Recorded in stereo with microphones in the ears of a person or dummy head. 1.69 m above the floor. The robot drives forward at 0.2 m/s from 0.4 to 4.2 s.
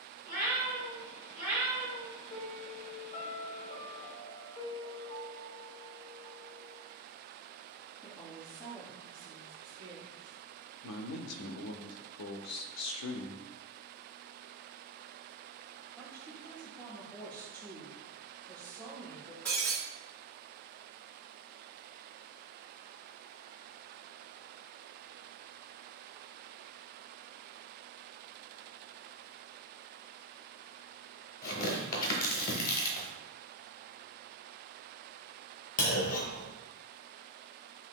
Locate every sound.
0.2 s a cat meowing: 50° left (ahead or behind), 1.6 m; by 2.1 s 40° left (ahead or behind), 1.8 m
2.3 s a piano: 45° left (ahead or behind), 0.7 m; by 6.8 s 30° left (ahead or behind), 1.0 m
8.0 s a woman speaking: centre (ahead or behind), 1.5 m
10.8 s a man speaking: 85° left, 0.5 m
16.0 s a woman speaking: 10° left (ahead or behind), 1.2 m
19.4 s breaking glass: 5° left (ahead or behind), 1.7 m
31.4 s tearing paper: 50° left (ahead or behind), 0.8 m
35.8 s a clunk: 45° left (ahead or behind), 0.7 m